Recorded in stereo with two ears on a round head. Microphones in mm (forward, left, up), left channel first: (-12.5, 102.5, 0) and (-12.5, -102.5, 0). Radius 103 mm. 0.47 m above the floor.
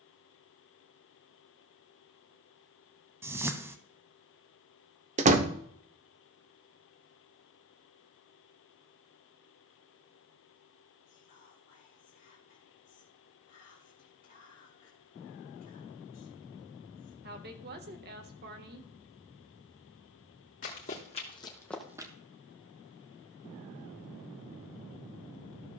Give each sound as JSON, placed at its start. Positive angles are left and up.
{"t": 3.2, "sound": "a whoosh", "side_deg": -10, "distance_m": 0.7}
{"t": 5.2, "sound": "a door slam", "side_deg": -35, "distance_m": 0.9}
{"t": 11.1, "sound": "whispering", "side_deg": 40, "distance_m": 1.9}
{"t": 17.2, "sound": "a woman speaking", "side_deg": -45, "distance_m": 1.4}
{"t": 20.6, "sound": "running footsteps", "side_deg": 35, "distance_m": 2.5}